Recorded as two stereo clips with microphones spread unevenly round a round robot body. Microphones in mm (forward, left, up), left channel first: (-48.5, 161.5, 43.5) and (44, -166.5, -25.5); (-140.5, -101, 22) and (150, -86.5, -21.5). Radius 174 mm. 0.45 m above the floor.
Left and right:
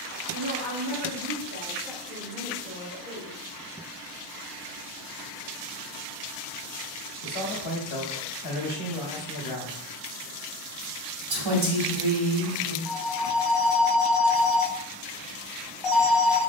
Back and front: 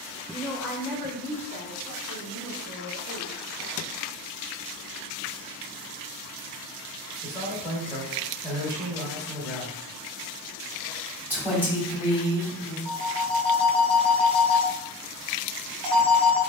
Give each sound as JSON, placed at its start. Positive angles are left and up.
{"t": 0.3, "sound": "a woman speaking", "azimuth_deg": -90, "distance_m": 1.4}
{"t": 7.2, "sound": "a man speaking", "azimuth_deg": 95, "distance_m": 1.0}
{"t": 11.3, "sound": "a woman speaking", "azimuth_deg": -80, "distance_m": 2.0}
{"t": 12.8, "sound": "a phone ringing", "azimuth_deg": 25, "distance_m": 1.6}